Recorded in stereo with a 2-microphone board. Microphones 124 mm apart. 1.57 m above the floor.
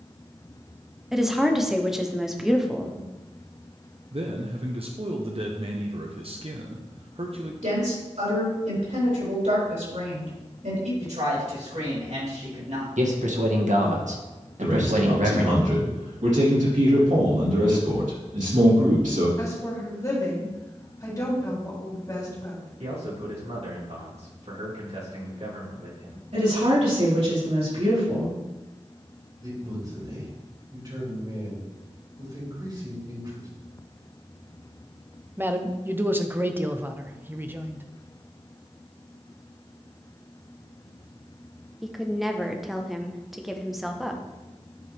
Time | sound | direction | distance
1.1 | a woman speaking | 5° right (ahead or behind) | 0.9 m
4.1 | a man speaking | 50° right (ahead or behind) | 0.7 m
7.6 | a woman speaking | 85° right | 4 m
11.0 | a man speaking | 65° right (ahead or behind) | 3 m
13.0 | a man speaking | 80° right | 1.4 m
14.6 | a man speaking | 85° right | 3 m
19.4 | a woman speaking | 25° left (ahead or behind) | 3 m
22.8 | a man speaking | 60° right (ahead or behind) | 3 m
26.3 | a woman speaking | 60° right (ahead or behind) | 4 m
29.4 | a man speaking | 40° right (ahead or behind) | 3.5 m
35.4 | a man speaking | 15° right (ahead or behind) | 0.7 m
41.8 | a woman speaking | centre (ahead or behind) | 0.8 m